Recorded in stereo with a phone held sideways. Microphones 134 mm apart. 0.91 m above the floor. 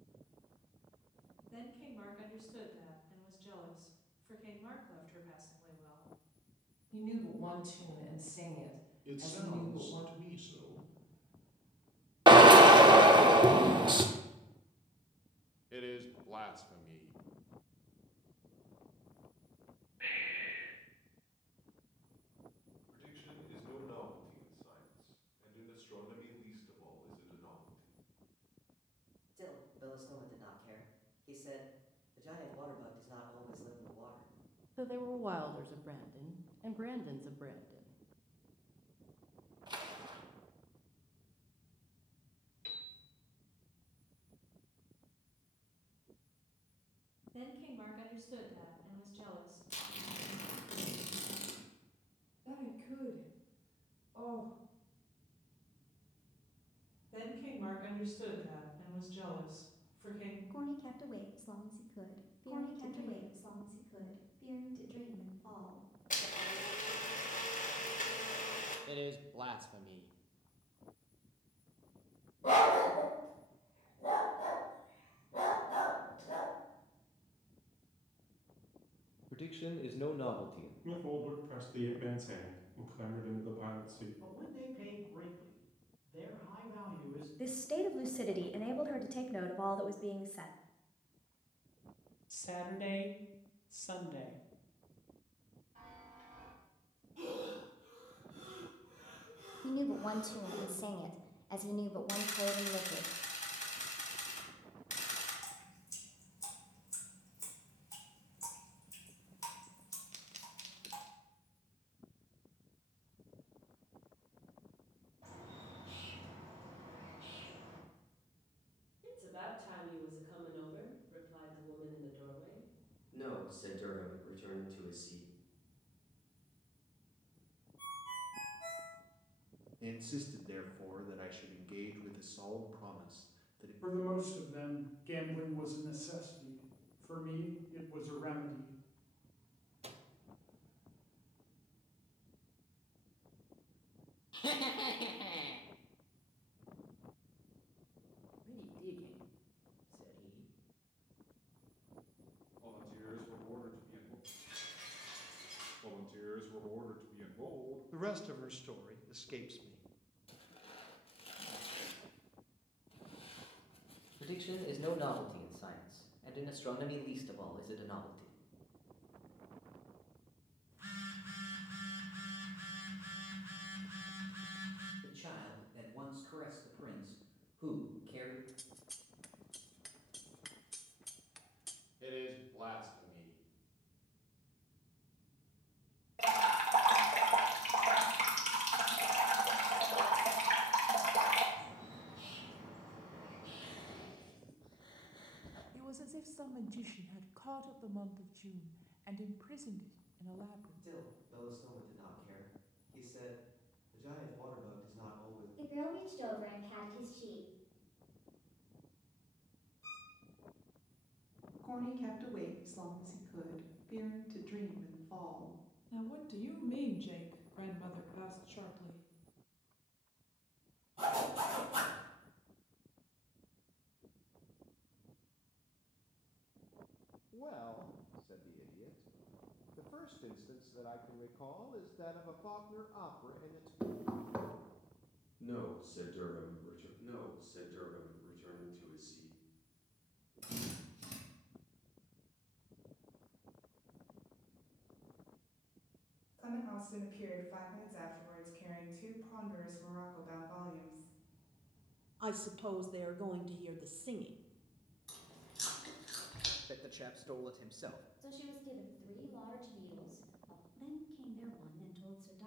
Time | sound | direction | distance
1.5 | a woman speaking | centre (ahead or behind) | 3.5 m
6.9 | a woman speaking | 70° left (ahead or behind) | 3 m
9.1 | a man speaking | 75° right (ahead or behind) | 1.6 m
12.3 | a drill | 35° right (ahead or behind) | 0.7 m
15.7 | a man speaking | centre (ahead or behind) | 0.7 m
20.0 | breathing | 15° right (ahead or behind) | 1.1 m
22.9 | a man speaking | 35° left (ahead or behind) | 3.5 m
29.4 | a man speaking | 30° right (ahead or behind) | 2.5 m
34.8 | a woman speaking | 15° right (ahead or behind) | 0.7 m
39.7 | a splash | 35° right (ahead or behind) | 0.8 m
42.6 | a piano | 85° right | 1.1 m
47.3 | a woman speaking | 50° right (ahead or behind) | 1.4 m
49.7 | tearing paper | 60° left (ahead or behind) | 0.9 m
52.5 | a woman speaking | 55° right (ahead or behind) | 3.5 m
57.1 | a woman speaking | 40° left (ahead or behind) | 3.5 m
60.5 | a woman speaking | 30° left (ahead or behind) | 0.9 m
62.5 | a woman speaking | 35° left (ahead or behind) | 3 m
66.1 | a blender | 75° left (ahead or behind) | 0.9 m
68.9 | a man speaking | 40° right (ahead or behind) | 0.5 m
72.4 | a dog barking | 65° left (ahead or behind) | 1.6 m
79.3 | a man speaking | 50° left (ahead or behind) | 0.5 m
80.8 | a man speaking | 70° right (ahead or behind) | 2.5 m
84.2 | a man speaking | 15° right (ahead or behind) | 4 m
87.4 | a woman speaking | 5° left (ahead or behind) | 0.8 m
92.3 | a woman speaking | 70° left (ahead or behind) | 1.0 m
95.8 | a chime | 70° right (ahead or behind) | 2 m
97.2 | breathing | 60° right (ahead or behind) | 2.5 m
99.6 | a woman speaking | 30° left (ahead or behind) | 0.8 m
102.1 | a camera shutter | 65° left (ahead or behind) | 1.6 m
105.4 | dripping | 25° left (ahead or behind) | 1.9 m
110.1 | a pop | 60° right (ahead or behind) | 0.9 m
115.2 | a bird | 50° right (ahead or behind) | 4.5 m
119.0 | a woman speaking | 35° right (ahead or behind) | 2.5 m
123.1 | a man speaking | 35° left (ahead or behind) | 2.5 m
127.8 | a ringtone | 30° left (ahead or behind) | 4 m
129.8 | a man speaking | 40° right (ahead or behind) | 1.3 m
133.8 | a man speaking | 20° left (ahead or behind) | 2 m
139.8 | a microwave | 50° right (ahead or behind) | 0.5 m
144.3 | laughter | 35° left (ahead or behind) | 0.9 m
148.5 | a man speaking | 20° left (ahead or behind) | 1.0 m
152.6 | a man speaking | 30° left (ahead or behind) | 4 m
154.2 | a chime | 5° right (ahead or behind) | 2.5 m
155.8 | a man speaking | 30° right (ahead or behind) | 1.1 m
157.9 | a man speaking | 5° right (ahead or behind) | 0.8 m
160.3 | tearing paper | 45° left (ahead or behind) | 0.7 m
164.2 | a man speaking | 35° left (ahead or behind) | 1.1 m
170.7 | a phone buzzing | 20° right (ahead or behind) | 1.1 m
175.0 | a man speaking | 40° right (ahead or behind) | 1.3 m
178.5 | scissors | centre (ahead or behind) | 0.5 m
182.0 | a man speaking | 30° right (ahead or behind) | 2.5 m
186.2 | dripping | 60° right (ahead or behind) | 1.3 m
191.6 | a bird | 25° right (ahead or behind) | 3 m
193.6 | whispering | 35° left (ahead or behind) | 0.6 m
195.7 | a woman speaking | 20° right (ahead or behind) | 0.5 m
200.8 | a man speaking | 45° right (ahead or behind) | 3 m
205.6 | a woman speaking | 55° right (ahead or behind) | 4.5 m
209.8 | a violin | 20° left (ahead or behind) | 0.7 m
211.6 | a woman speaking | 10° left (ahead or behind) | 2.5 m
215.9 | a woman speaking | 50° left (ahead or behind) | 0.9 m
221.0 | a zipper | 45° right (ahead or behind) | 4 m
227.3 | a man speaking | 40° left (ahead or behind) | 0.5 m
233.8 | knocking | 10° right (ahead or behind) | 0.7 m
235.4 | a man speaking | 55° left (ahead or behind) | 1.2 m
237.0 | a man speaking | 25° right (ahead or behind) | 3 m
240.4 | a drill | 60° right (ahead or behind) | 1.8 m
246.4 | a woman speaking | 30° left (ahead or behind) | 3.5 m
252.2 | a woman speaking | 40° right (ahead or behind) | 0.6 m
255.1 | chewing | 5° left (ahead or behind) | 2.0 m
256.7 | a man speaking | 30° right (ahead or behind) | 0.6 m
258.2 | a woman speaking | 25° left (ahead or behind) | 1.8 m
260.8 | a woman speaking | 5° left (ahead or behind) | 1.8 m